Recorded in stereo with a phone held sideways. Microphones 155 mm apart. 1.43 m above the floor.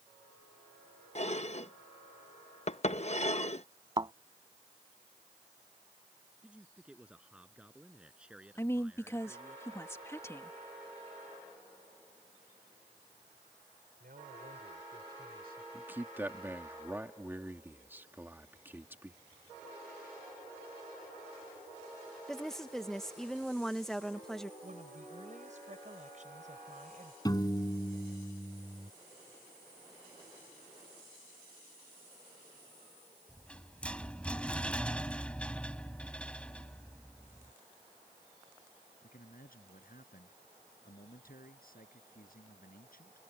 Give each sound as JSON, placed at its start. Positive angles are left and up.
{"t": 1.1, "sound": "dishes clattering", "side_deg": 45}
{"t": 4.0, "sound": "a thud", "side_deg": -30}
{"t": 6.4, "sound": "a man speaking", "side_deg": -5}
{"t": 8.6, "sound": "a woman speaking", "side_deg": 15}
{"t": 14.0, "sound": "a man speaking", "side_deg": -75}
{"t": 15.7, "sound": "a man speaking", "side_deg": -15}
{"t": 22.3, "sound": "a woman speaking", "side_deg": 5}
{"t": 24.6, "sound": "a woman speaking", "side_deg": -50}
{"t": 27.2, "sound": "a piano", "side_deg": 25}
{"t": 33.3, "sound": "a rattle", "side_deg": 5}
{"t": 39.0, "sound": "a man speaking", "side_deg": 65}